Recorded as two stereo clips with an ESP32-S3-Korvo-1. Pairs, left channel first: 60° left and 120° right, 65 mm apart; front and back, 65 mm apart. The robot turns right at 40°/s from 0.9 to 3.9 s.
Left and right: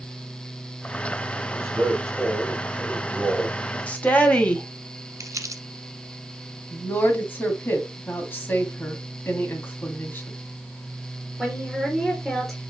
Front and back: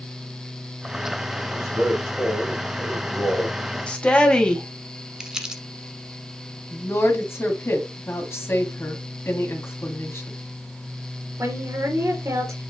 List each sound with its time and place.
1.5 s a man speaking: 155° right, 2.5 m; by 3.6 s 70° right, 2.5 m
3.9 s a woman speaking: 45° left, 1.3 m; by 4.6 s 50° left, 1.3 m
5.2 s crumpling: 100° right, 1.3 m
6.7 s a woman speaking: 20° left, 1.8 m
11.4 s a woman speaking: 150° left, 3 m